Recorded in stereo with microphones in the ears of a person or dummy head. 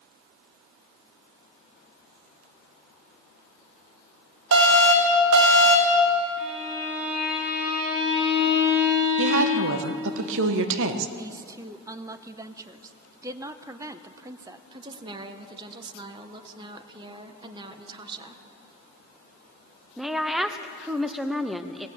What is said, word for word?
He had, however, a peculiar taste. These two unlucky ventures did not prevent the princess. Princess Mary, with a gentle smile, looked now at Pierre and now at Natasha. May I ask who Mister Mannion is?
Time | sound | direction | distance
4.5 | an alarm | 75° right (ahead or behind) | 3.5 m
6.4 | a violin | 10° right (ahead or behind) | 6.5 m
9.2 | a woman speaking | 75° right (ahead or behind) | 1.4 m
11.2 | a woman speaking | 20° right (ahead or behind) | 0.7 m
14.7 | a woman speaking | 25° right (ahead or behind) | 1.5 m
20.0 | a woman speaking | 5° right (ahead or behind) | 0.8 m